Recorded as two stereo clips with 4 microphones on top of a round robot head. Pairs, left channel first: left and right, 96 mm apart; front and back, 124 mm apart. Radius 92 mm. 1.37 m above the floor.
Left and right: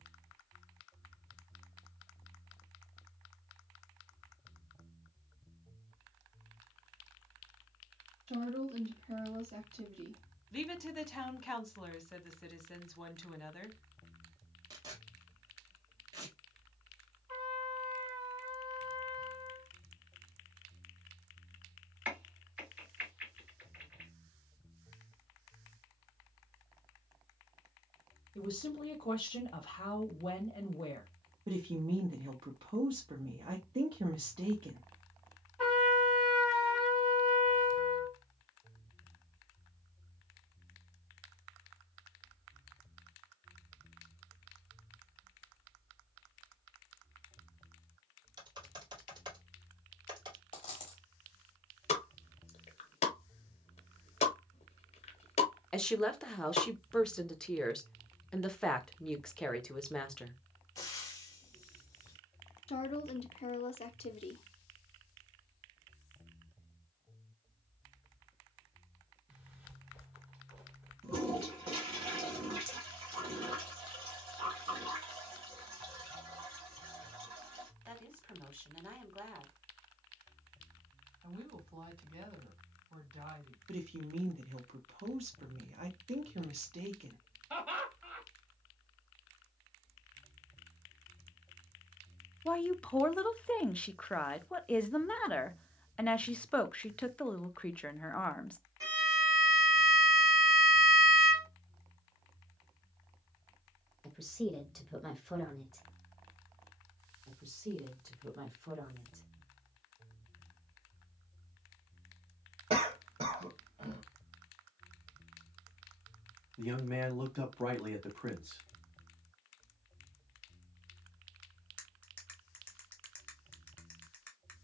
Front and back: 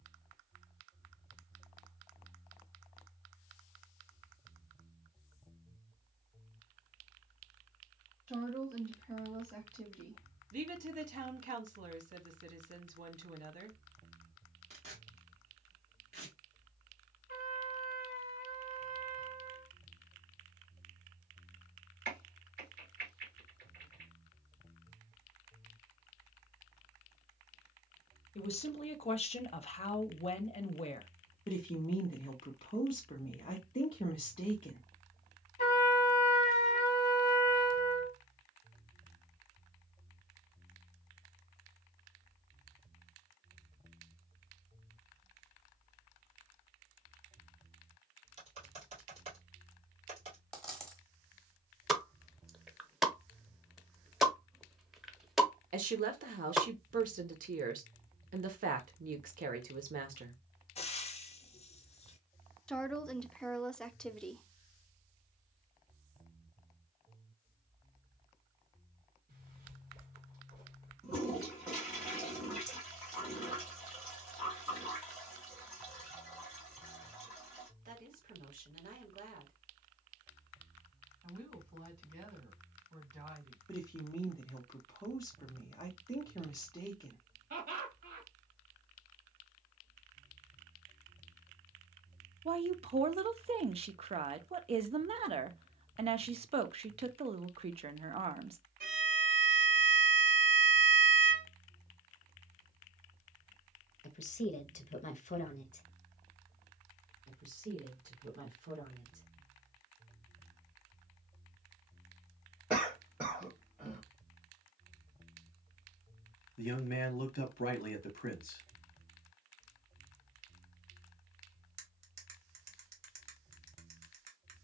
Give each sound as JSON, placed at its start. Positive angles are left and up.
{"t": 8.3, "sound": "a woman speaking", "azimuth_deg": -105, "distance_m": 1.4}
{"t": 10.5, "sound": "a woman speaking", "azimuth_deg": 180, "distance_m": 1.1}
{"t": 14.7, "sound": "tearing paper", "azimuth_deg": -135, "distance_m": 1.4}
{"t": 17.3, "sound": "a trumpet", "azimuth_deg": -25, "distance_m": 1.3}
{"t": 22.1, "sound": "a crack", "azimuth_deg": -165, "distance_m": 0.9}
{"t": 28.4, "sound": "a woman speaking", "azimuth_deg": 35, "distance_m": 0.6}
{"t": 31.5, "sound": "a woman speaking", "azimuth_deg": -50, "distance_m": 0.5}
{"t": 35.6, "sound": "a trumpet", "azimuth_deg": -10, "distance_m": 1.1}
{"t": 48.4, "sound": "typing on a keyboard", "azimuth_deg": -135, "distance_m": 1.7}
{"t": 50.5, "sound": "a dropped coin", "azimuth_deg": 80, "distance_m": 1.0}
{"t": 51.9, "sound": "a pop", "azimuth_deg": 90, "distance_m": 0.7}
{"t": 55.7, "sound": "a woman speaking", "azimuth_deg": 175, "distance_m": 0.7}
{"t": 60.8, "sound": "frying", "azimuth_deg": 30, "distance_m": 0.5}
{"t": 62.7, "sound": "a woman speaking", "azimuth_deg": 85, "distance_m": 0.5}
{"t": 69.3, "sound": "a zipper", "azimuth_deg": -165, "distance_m": 1.8}
{"t": 71.0, "sound": "a toilet flushing", "azimuth_deg": -95, "distance_m": 1.4}
{"t": 77.8, "sound": "a woman speaking", "azimuth_deg": -160, "distance_m": 1.7}
{"t": 81.2, "sound": "a woman speaking", "azimuth_deg": -120, "distance_m": 2.0}
{"t": 83.7, "sound": "a woman speaking", "azimuth_deg": -70, "distance_m": 0.7}
{"t": 87.5, "sound": "laughter", "azimuth_deg": -165, "distance_m": 1.5}
{"t": 92.5, "sound": "a woman speaking", "azimuth_deg": 165, "distance_m": 0.5}
{"t": 98.8, "sound": "a violin", "azimuth_deg": -140, "distance_m": 1.6}
{"t": 104.0, "sound": "a woman speaking", "azimuth_deg": 0, "distance_m": 0.6}
{"t": 107.3, "sound": "a woman speaking", "azimuth_deg": -150, "distance_m": 1.2}
{"t": 112.7, "sound": "a cough", "azimuth_deg": -100, "distance_m": 1.3}
{"t": 116.6, "sound": "a man speaking", "azimuth_deg": -10, "distance_m": 0.8}
{"t": 121.8, "sound": "cutlery clinking", "azimuth_deg": 160, "distance_m": 0.9}